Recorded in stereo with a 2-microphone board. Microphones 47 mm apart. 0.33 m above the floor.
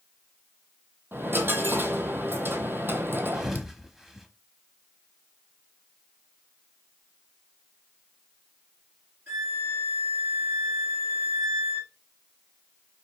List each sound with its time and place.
1.1 s a dropped coin: 50° right (ahead or behind), 0.7 m
3.3 s a thud: 10° right (ahead or behind), 0.7 m
9.3 s a violin: 50° right (ahead or behind), 2.5 m